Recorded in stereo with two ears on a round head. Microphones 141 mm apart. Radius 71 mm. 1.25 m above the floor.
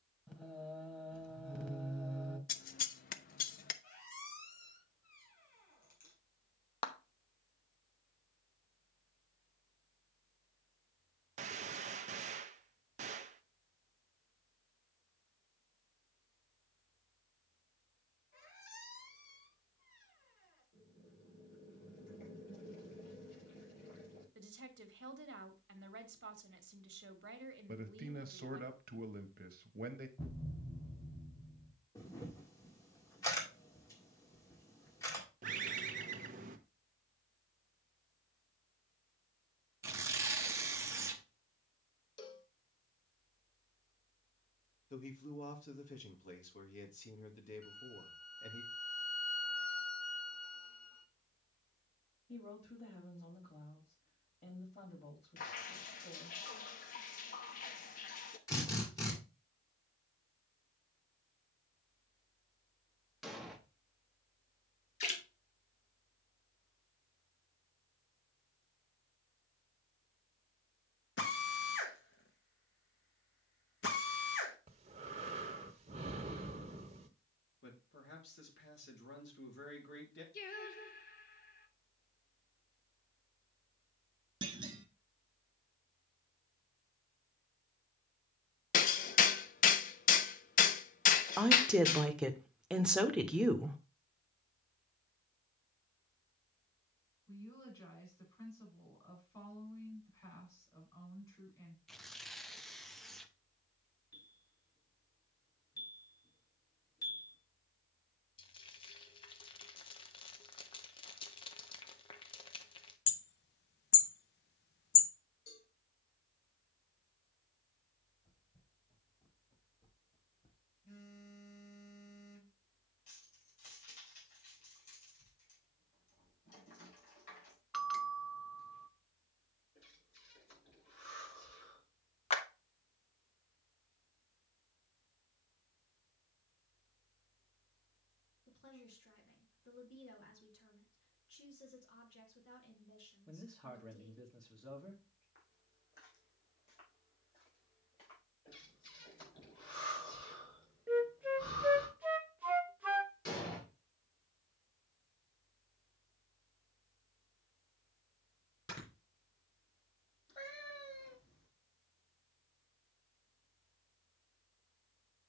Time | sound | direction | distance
0.3 | singing | 5° left (ahead or behind) | 1.2 m
2.5 | scissors | 55° left (ahead or behind) | 0.5 m
3.8 | a squeak | 60° left (ahead or behind) | 4 m
6.8 | a clap | 35° left (ahead or behind) | 0.8 m
11.4 | a gunshot | 45° right (ahead or behind) | 0.5 m
18.3 | a squeak | 60° left (ahead or behind) | 6.5 m
20.7 | boiling | 60° left (ahead or behind) | 5.5 m
24.4 | a woman speaking | 85° right | 1.4 m
27.7 | a man speaking | 60° right (ahead or behind) | 1.0 m
30.2 | a thud | 25° left (ahead or behind) | 3.5 m
31.9 | a camera shutter | 20° left (ahead or behind) | 2.0 m
35.4 | a bird | 55° right (ahead or behind) | 0.9 m
39.8 | tearing paper | 20° right (ahead or behind) | 0.7 m
42.2 | a cowbell | 30° left (ahead or behind) | 0.6 m
44.9 | a man speaking | 50° left (ahead or behind) | 1.7 m
47.6 | a violin | 10° left (ahead or behind) | 1.1 m
52.3 | a woman speaking | 50° left (ahead or behind) | 6 m
55.4 | dripping | 55° left (ahead or behind) | 0.8 m
58.5 | a drill | 25° left (ahead or behind) | 3 m
63.2 | an explosion | centre (ahead or behind) | 1.2 m
65.0 | a splash | 45° left (ahead or behind) | 1.4 m
71.2 | a drill | 80° left | 1.6 m
74.7 | breathing | 40° right (ahead or behind) | 1.1 m
77.6 | a man speaking | 75° left (ahead or behind) | 3 m
80.3 | singing | 55° left (ahead or behind) | 0.8 m
84.4 | a clunk | 30° right (ahead or behind) | 0.8 m
88.7 | hammering | 50° left (ahead or behind) | 0.6 m
91.4 | a woman speaking | 5° right (ahead or behind) | 0.9 m
97.3 | a woman speaking | 25° left (ahead or behind) | 5.5 m
101.9 | tearing paper | centre (ahead or behind) | 0.5 m
104.1 | a bell | 25° left (ahead or behind) | 3 m
108.4 | frying | 35° left (ahead or behind) | 0.9 m
113.1 | hammering | 75° left (ahead or behind) | 0.7 m
115.5 | a cowbell | 65° left (ahead or behind) | 3.5 m
118.2 | footsteps | 25° left (ahead or behind) | 5 m
120.8 | a phone buzzing | 55° left (ahead or behind) | 5.5 m
123.1 | keys jangling | 55° left (ahead or behind) | 4.5 m
127.7 | a bell | centre (ahead or behind) | 0.5 m
129.8 | breathing | 45° left (ahead or behind) | 6 m
132.3 | a clap | 45° left (ahead or behind) | 1.1 m
138.5 | a woman speaking | 85° left | 2.5 m
143.3 | a man speaking | 5° left (ahead or behind) | 1.7 m
145.3 | footsteps | 65° left (ahead or behind) | 3.5 m
148.4 | breathing | 30° left (ahead or behind) | 5.5 m
150.9 | a flute | 10° right (ahead or behind) | 0.5 m
153.2 | an explosion | 30° left (ahead or behind) | 4.5 m
158.7 | snoring | 30° left (ahead or behind) | 4 m
160.3 | a cat meowing | 40° left (ahead or behind) | 5.5 m